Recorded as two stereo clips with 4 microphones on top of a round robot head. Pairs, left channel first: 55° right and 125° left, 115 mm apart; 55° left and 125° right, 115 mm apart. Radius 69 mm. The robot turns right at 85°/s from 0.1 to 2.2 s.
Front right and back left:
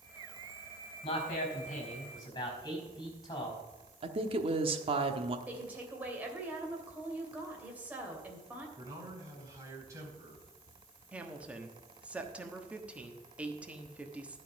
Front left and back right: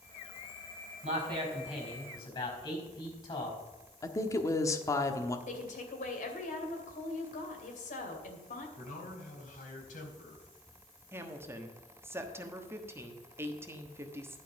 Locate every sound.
1.0 s a man speaking: 95° right, 4.5 m; by 3.6 s 5° left, 4.5 m
4.0 s a woman speaking: 110° left, 1.2 m
5.5 s a woman speaking: 50° left, 2.5 m
8.8 s a man speaking: 60° left, 4 m
11.1 s a woman speaking: 170° right, 1.3 m